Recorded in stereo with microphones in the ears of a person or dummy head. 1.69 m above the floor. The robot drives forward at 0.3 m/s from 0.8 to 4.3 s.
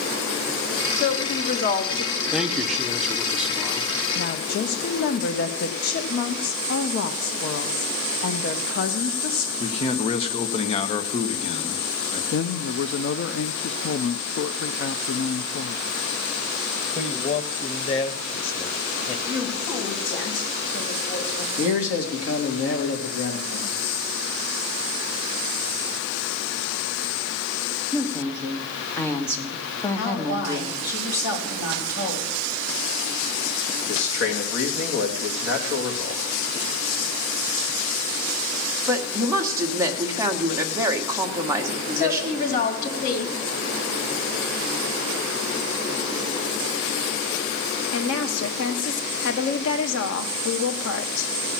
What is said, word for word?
So everything's resolved. Thank you, she answered with a smile. Now just remember that the chipmunks are rock squirrels, and their cousins the... We can't risk opening out our food again. And then there was another anxious moment shortly after nine o'clock. We walked in there, he said. You fool, Gent, said the sportsman. Years has become invariable gratifying. No, thank you, I answered, for I had no idea. She herself had not told. This train of reasoning led to its natural result. But you must admit we found you in a very compromising position. So she resolved to leave. And now, Sir Francis, I believe that is all. We will part.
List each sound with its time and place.
1.0 s a woman speaking: 40° left (ahead or behind), 0.9 m; by 2.2 s 30° left (ahead or behind), 1.2 m
2.3 s a man speaking: centre (ahead or behind), 0.7 m
4.2 s a woman speaking: 55° left (ahead or behind), 0.8 m
9.6 s a man speaking: 35° left (ahead or behind), 0.9 m
12.3 s a man speaking: 60° left (ahead or behind), 0.5 m
16.9 s a man speaking: 35° left (ahead or behind), 1.0 m
19.3 s a woman speaking: 60° left (ahead or behind), 6.5 m
21.6 s a man speaking: 80° left, 2.5 m
27.9 s a woman speaking: 15° left (ahead or behind), 1.3 m
30.0 s a woman speaking: 65° left (ahead or behind), 3.5 m
33.9 s a man speaking: 65° left (ahead or behind), 2.5 m
38.9 s a woman speaking: 15° right (ahead or behind), 1.1 m
42.0 s a woman speaking: 55° left (ahead or behind), 2.5 m
47.9 s a woman speaking: 85° left, 1.3 m